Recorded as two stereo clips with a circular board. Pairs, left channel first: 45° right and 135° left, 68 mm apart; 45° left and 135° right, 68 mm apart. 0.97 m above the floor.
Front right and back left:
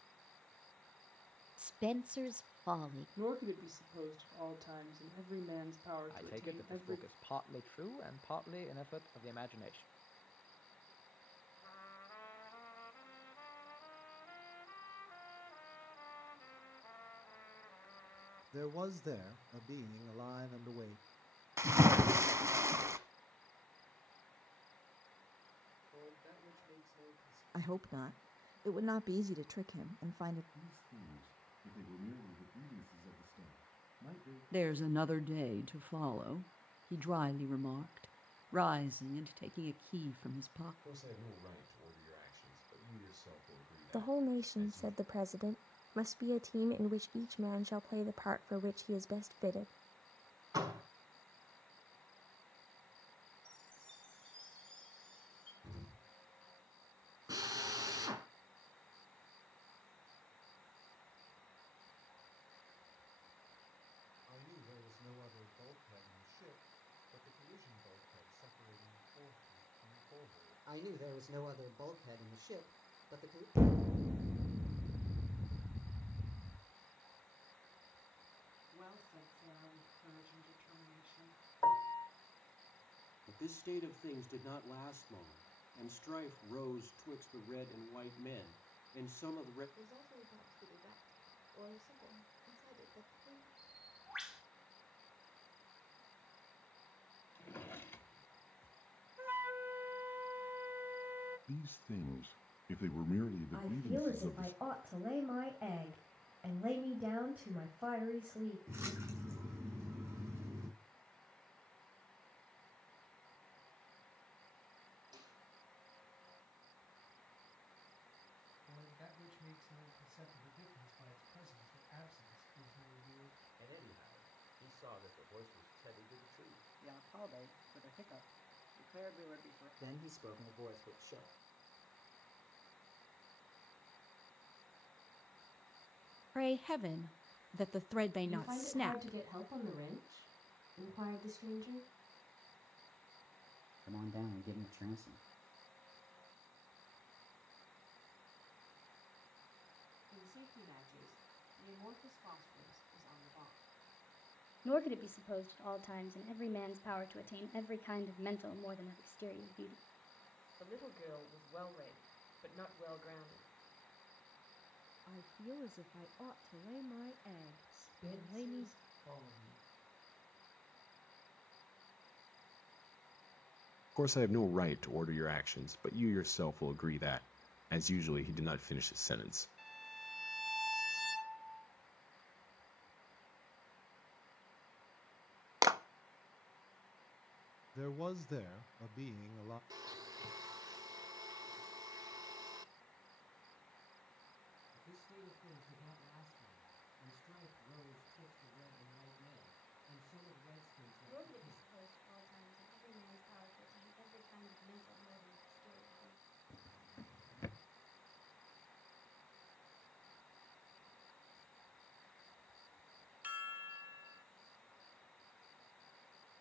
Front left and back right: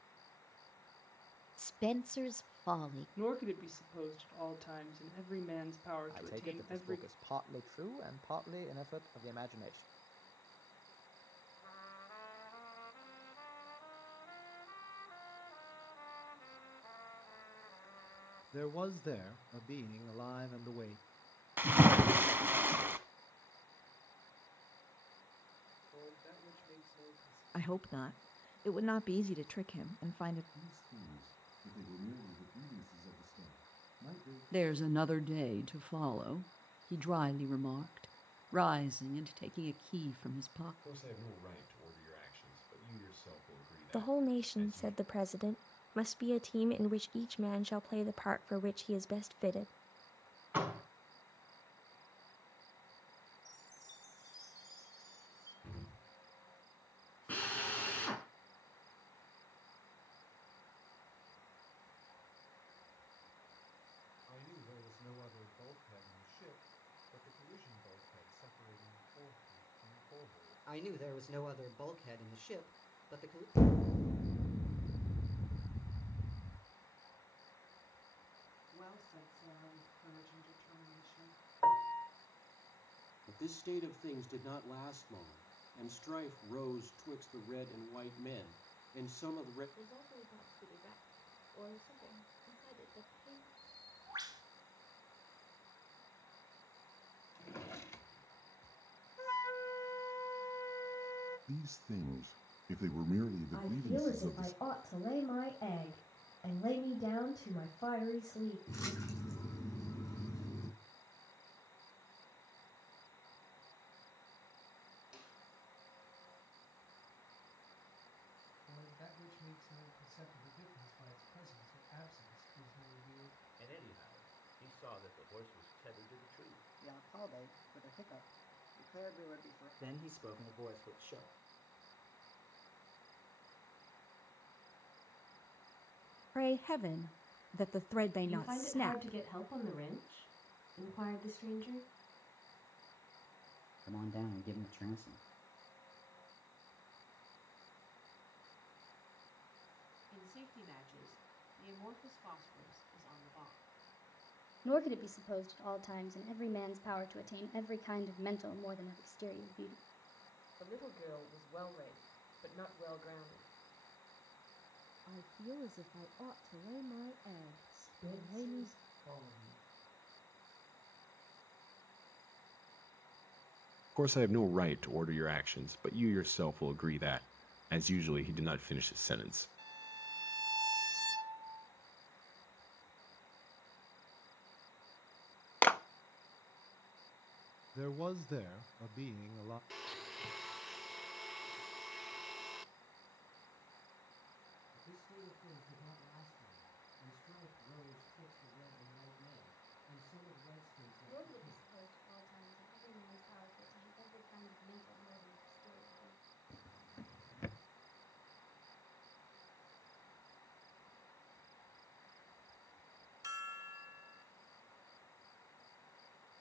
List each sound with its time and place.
1.6 s a woman speaking: 100° left, 0.6 m
3.2 s a woman speaking: 125° left, 2 m
6.1 s a man speaking: 110° right, 0.6 m
11.6 s a trumpet: 15° left, 2.5 m
18.5 s a man speaking: 110° left, 1.1 m
21.6 s a splash: 170° left, 1.5 m
25.9 s a man speaking: 100° left, 4.5 m
27.5 s a woman speaking: 115° left, 0.6 m
30.5 s a man speaking: 170° right, 4.5 m
34.5 s a woman speaking: 175° left, 0.9 m
40.8 s a man speaking: 115° left, 5 m
43.9 s a woman speaking: 135° left, 0.6 m
50.5 s a door slam: 160° left, 5.5 m
53.5 s a chime: 30° left, 5.5 m
55.6 s an explosion: 110° left, 9.5 m
57.3 s a drill: 110° left, 5.5 m
64.3 s a man speaking: 95° left, 4 m
70.7 s a man speaking: 125° left, 3 m
73.5 s an explosion: 85° left, 0.9 m
78.7 s a woman speaking: 65° left, 8.5 m
81.6 s a piano: 10° right, 2.5 m
83.3 s a man speaking: 5° left, 2.5 m
89.8 s a woman speaking: 110° left, 3 m
93.6 s a bird: 145° right, 5 m
97.3 s a drawer: 10° left, 1.1 m
99.2 s a flute: 80° left, 0.6 m
101.5 s a man speaking: 100° right, 0.9 m
103.5 s a woman speaking: 70° left, 5 m
108.7 s a splash: 85° left, 8 m
115.1 s a snare drum: 150° left, 7.5 m
118.7 s a man speaking: 55° left, 8 m
123.6 s a man speaking: 110° left, 4 m
126.8 s a man speaking: 70° left, 2.5 m
129.8 s a man speaking: 165° left, 3 m
136.3 s a woman speaking: 50° left, 0.8 m
138.2 s a woman speaking: 105° left, 6.5 m
143.9 s a man speaking: 100° left, 2.0 m
150.1 s a woman speaking: 150° left, 7.5 m
154.7 s a woman speaking: 15° left, 1.6 m
160.6 s a woman speaking: 25° left, 3.5 m
165.1 s a woman speaking: 145° right, 1.1 m
167.7 s a woman speaking: 135° right, 3.5 m
174.0 s a man speaking: 85° right, 0.7 m
179.6 s a violin: 140° right, 2 m
185.6 s a clap: 110° left, 1.0 m
187.8 s a man speaking: 115° right, 0.7 m
189.7 s a blender: 140° left, 0.8 m
194.7 s a man speaking: 45° left, 6 m
201.1 s a woman speaking: 50° left, 4.5 m
206.5 s a drawer: straight ahead, 0.6 m
213.2 s a chime: 160° right, 1.5 m